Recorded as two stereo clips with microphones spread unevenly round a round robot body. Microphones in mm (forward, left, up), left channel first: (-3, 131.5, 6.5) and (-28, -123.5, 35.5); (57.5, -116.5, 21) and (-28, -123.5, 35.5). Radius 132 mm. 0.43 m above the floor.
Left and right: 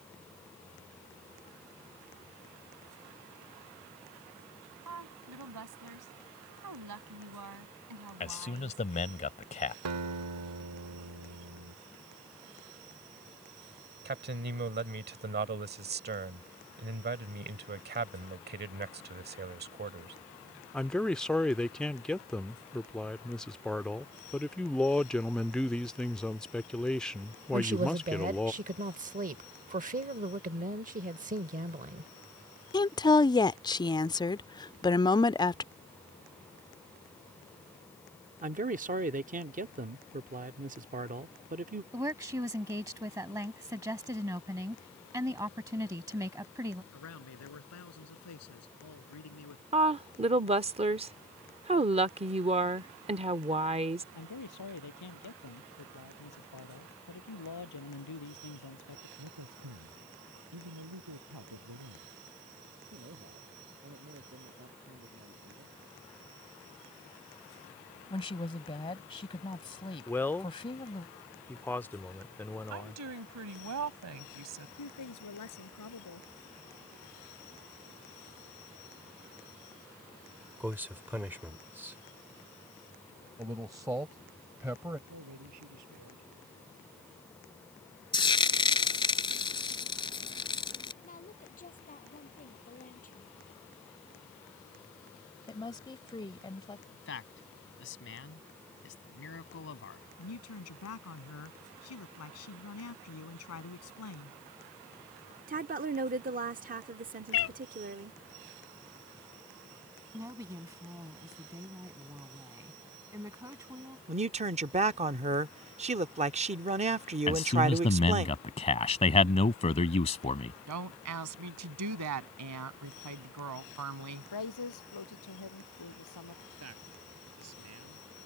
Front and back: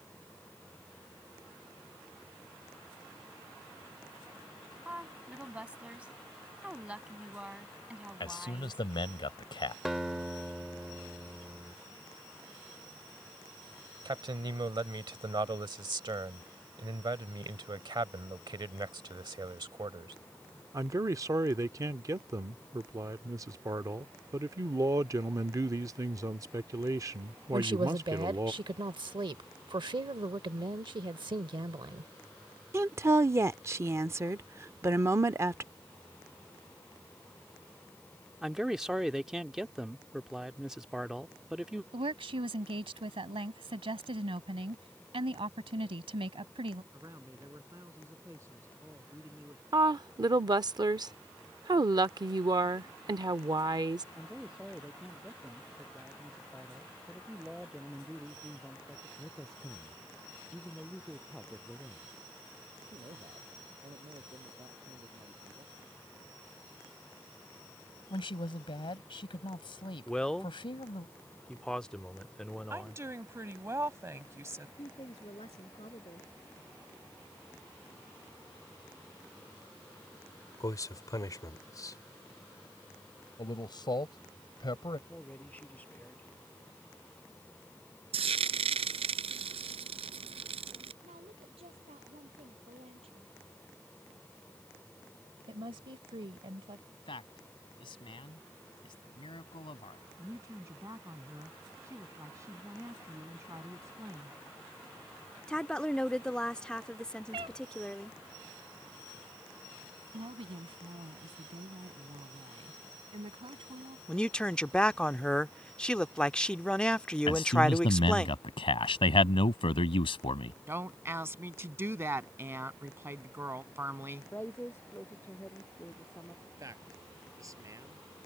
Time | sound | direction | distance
4.8 | a woman speaking | 100° right | ?
8.2 | a man speaking | 25° left | ?
9.8 | a guitar | 85° right | ?
14.1 | a man speaking | 145° right | ?
20.7 | a man speaking | 155° left | ?
27.5 | a woman speaking | 155° right | ?
32.7 | a woman speaking | 130° left | ?
38.4 | a man speaking | 75° right | ?
41.9 | a woman speaking | 175° right | ?
46.9 | a man speaking | 110° left | ?
49.7 | a woman speaking | 160° right | ?
54.1 | a man speaking | 100° left | ?
59.2 | a man speaking | 80° right | ?
62.9 | a man speaking | 150° right | ?
68.1 | a woman speaking | 15° left | ?
70.1 | a man speaking | 35° left | ?
72.7 | a woman speaking | 120° right | ?
74.8 | a woman speaking | 65° left | ?
80.6 | a man speaking | 10° right | ?
83.4 | a man speaking | 15° right | ?
85.1 | a man speaking | 65° right | ?
88.1 | frying | 160° left | ?
91.0 | a woman speaking | 145° left | ?
95.5 | a woman speaking | 155° left | ?
96.9 | a man speaking | 40° left | ?
100.2 | a man speaking | 110° left | ?
105.5 | a woman speaking | 55° right | ?
107.3 | a cat meowing | 125° left | ?
110.1 | a woman speaking | 175° right | ?
114.1 | a man speaking | 45° right | ?
117.3 | a man speaking | 20° left | ?
120.7 | a woman speaking | 115° right | ?
124.3 | a woman speaking | 85° left | ?
126.5 | a man speaking | 125° right | ?